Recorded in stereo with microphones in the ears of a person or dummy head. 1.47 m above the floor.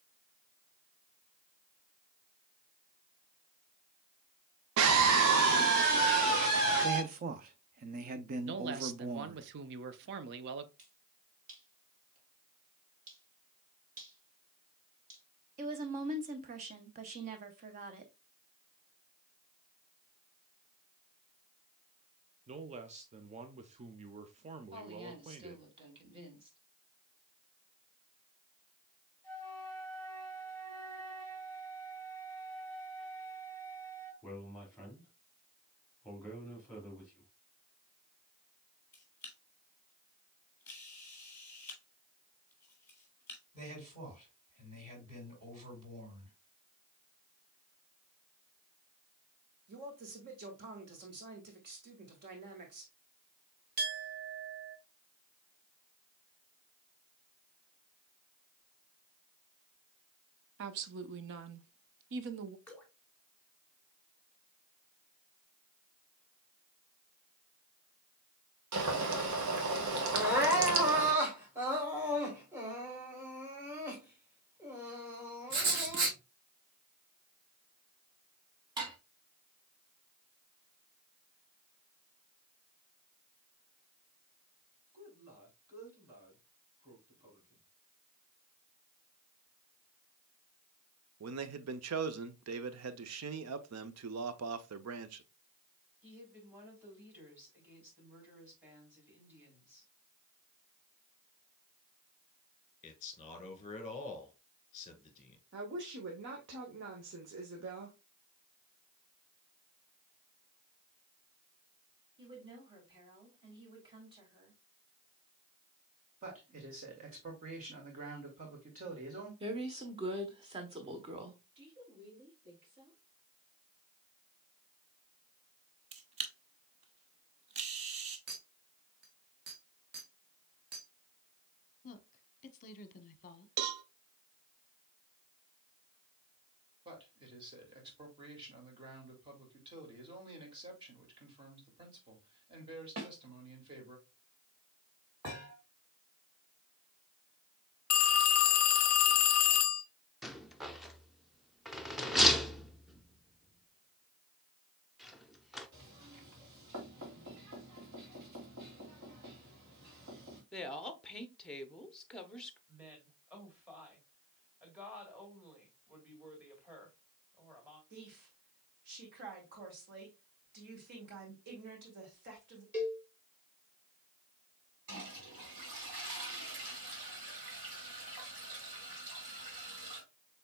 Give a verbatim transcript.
They had fought, and they had been no less than one with whom you were formerly well. It was a moment's impression, but she never forgot it. No less than one with whom you were formerly well acquainted. Pollyanna still looked unconvinced. Well, my friend, I'll go no further with you. They had fought, and they had been overborne. You ought to submit your tongue to some scientific student of dynamics. Absolutely none. Even the... When they had been chosen, David had to shinny up them to lop off their branches. He had been one of the leaders against the murderous bands of Indians. It's not over at all, said the dean. I wish you would not talk nonsense, Isabel. He would know her peril, and he would come to her. But, it is said, expropriation on the ground of public utility is only... Marry some good, sensible girl. Do you really think so? Look, it's later than I thought. But, it is said, expropriation on the ground of public utility is only an exception which confirms the principle and bears testimony in favor. They all paint tables, covers men. Oh, fine. A god only would be worthy of her, or a monk. Thief, she cried coarsely. Do you think I'm ignorant of the theft of the...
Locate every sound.
4.8 s a scream: 70° right (ahead or behind), 0.6 m; by 7.0 s 25° right (ahead or behind), 1.6 m
6.8 s a man speaking: 40° right (ahead or behind), 0.6 m
8.4 s a man speaking: 60° right (ahead or behind), 0.6 m
10.8 s a finger snap: 45° right (ahead or behind), 2.5 m
15.6 s a woman speaking: 35° right (ahead or behind), 0.8 m
22.5 s a man speaking: 35° right (ahead or behind), 0.5 m
24.7 s a woman speaking: 30° right (ahead or behind), 2.5 m
29.2 s a flute: 5° left (ahead or behind), 4 m
34.2 s a man speaking: 5° left (ahead or behind), 2.5 m
38.9 s a camera shutter: 15° left (ahead or behind), 1.6 m
43.5 s a man speaking: 30° right (ahead or behind), 4.5 m
49.7 s a man speaking: 45° right (ahead or behind), 1.5 m
53.8 s a clink: 40° right (ahead or behind), 0.9 m
60.6 s a woman speaking: 65° right (ahead or behind), 0.8 m
62.7 s dripping: 5° left (ahead or behind), 2 m
68.7 s boiling: 90° right, 1.5 m
70.1 s crying: 15° right (ahead or behind), 1.5 m
75.5 s writing: 50° right (ahead or behind), 1.2 m
78.8 s dishes clattering: 25° right (ahead or behind), 1.3 m
84.9 s a man speaking: 15° right (ahead or behind), 3 m
91.2 s a man speaking: 75° right (ahead or behind), 0.7 m
96.0 s a woman speaking: 10° right (ahead or behind), 3.5 m
102.8 s a man speaking: 25° left (ahead or behind), 1.4 m
105.5 s a woman speaking: 55° right (ahead or behind), 1.0 m
112.2 s a woman speaking: 25° right (ahead or behind), 2 m
116.2 s a man speaking: 40° right (ahead or behind), 2.0 m
119.4 s a woman speaking: 25° right (ahead or behind), 1.1 m
121.5 s a woman speaking: 40° right (ahead or behind), 3 m
125.9 s a camera shutter: 35° right (ahead or behind), 0.6 m
128.3 s a clink: 45° right (ahead or behind), 0.8 m
131.8 s a woman speaking: 45° left (ahead or behind), 0.8 m
133.6 s a cowbell: 60° right (ahead or behind), 0.7 m
136.8 s a man speaking: 30° right (ahead or behind), 2 m
143.0 s a snare drum: 40° right (ahead or behind), 1.6 m
145.2 s a thud: 15° right (ahead or behind), 1.2 m
147.9 s a phone ringing: 45° left (ahead or behind), 0.6 m
150.2 s a rattle: centre (ahead or behind), 0.6 m
155.7 s knocking: 50° right (ahead or behind), 2.5 m
160.5 s a woman speaking: 5° left (ahead or behind), 0.8 m
162.7 s a woman speaking: 10° right (ahead or behind), 2 m
167.9 s a woman speaking: 50° right (ahead or behind), 2 m
172.7 s a cowbell: 10° right (ahead or behind), 2 m
174.9 s a toilet flushing: 40° right (ahead or behind), 3.5 m